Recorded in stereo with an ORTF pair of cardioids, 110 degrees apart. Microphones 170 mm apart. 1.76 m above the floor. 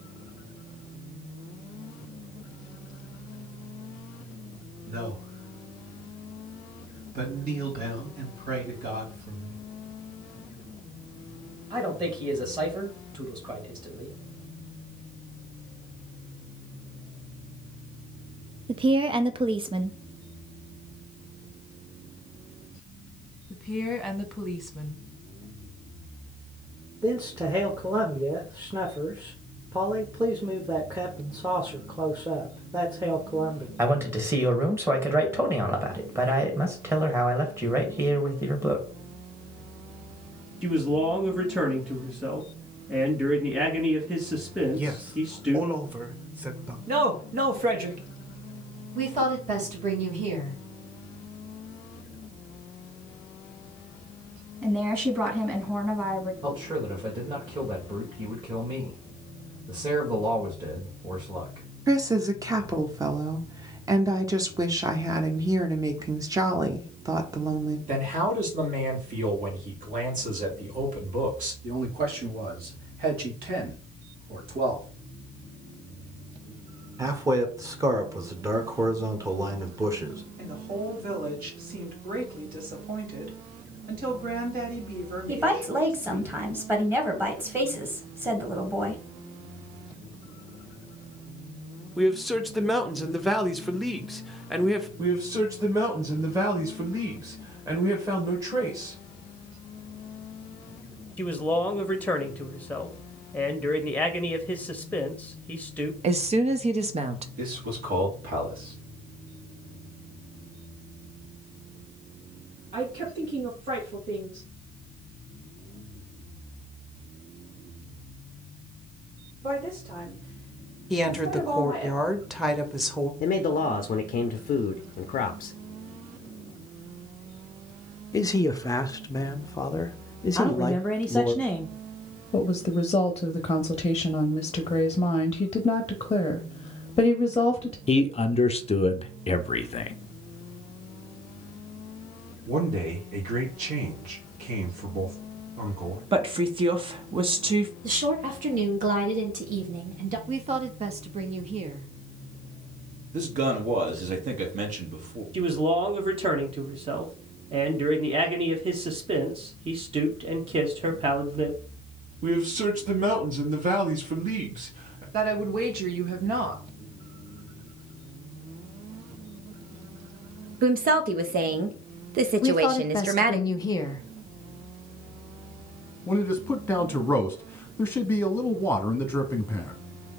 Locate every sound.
4.9 s a man speaking: 65° right, 3 m
11.7 s a man speaking: 25° right, 2.5 m
18.7 s a woman speaking: 30° right, 0.6 m
23.5 s a woman speaking: straight ahead, 1.3 m
27.0 s a man speaking: 10° right, 1.1 m
33.8 s a man speaking: 15° right, 1.6 m
40.6 s a man speaking: 10° right, 2 m
44.8 s a man speaking: 10° right, 1.1 m
46.9 s a man speaking: 60° right, 1.3 m
49.0 s a woman speaking: 45° right, 2.5 m
54.6 s a woman speaking: 15° right, 2.0 m
56.4 s a man speaking: 25° right, 1.8 m
61.9 s a woman speaking: 20° right, 1.0 m
67.9 s a man speaking: 50° right, 2 m
71.6 s a man speaking: 70° right, 2 m
77.0 s a man speaking: 20° right, 1.2 m
80.4 s a woman speaking: 60° right, 2.5 m
85.3 s a woman speaking: 15° right, 1.6 m
92.0 s a man speaking: straight ahead, 0.8 m
95.0 s a man speaking: 20° right, 1.6 m
101.2 s a man speaking: 10° left, 0.9 m
106.0 s a woman speaking: 40° right, 0.6 m
107.4 s a man speaking: 65° right, 2 m
112.7 s a woman speaking: 65° right, 1.9 m
119.4 s a woman speaking: 35° right, 2 m
120.9 s a woman speaking: straight ahead, 0.9 m
123.2 s a man speaking: 55° left, 0.6 m
128.1 s a man speaking: 20° left, 0.6 m
130.3 s a man speaking: 5° left, 0.6 m
132.3 s a woman speaking: 25° left, 0.8 m
137.9 s a man speaking: 40° left, 0.5 m
142.5 s a man speaking: 55° right, 1.5 m
146.1 s a woman speaking: 30° right, 0.8 m
147.8 s a woman speaking: 55° right, 1.6 m
150.3 s a woman speaking: 40° right, 0.9 m
153.1 s a man speaking: 50° right, 1.4 m
155.3 s a man speaking: 35° right, 1.3 m
162.2 s a man speaking: 50° right, 1.5 m
165.1 s a woman speaking: 65° right, 1.4 m
170.6 s a woman speaking: 60° right, 0.7 m
172.4 s a woman speaking: 20° left, 0.8 m
176.1 s a man speaking: 15° left, 1.1 m